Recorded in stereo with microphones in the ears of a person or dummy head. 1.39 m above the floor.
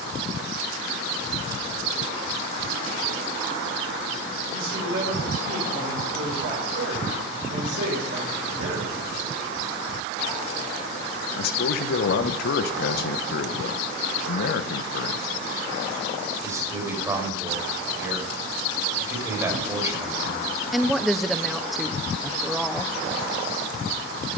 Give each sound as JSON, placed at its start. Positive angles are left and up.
{"t": 4.5, "sound": "a man speaking", "side_deg": -75, "distance_m": 6.5}
{"t": 11.3, "sound": "a man speaking", "side_deg": 70, "distance_m": 0.9}
{"t": 16.4, "sound": "a man speaking", "side_deg": -15, "distance_m": 5.0}
{"t": 20.7, "sound": "a woman speaking", "side_deg": 0, "distance_m": 0.6}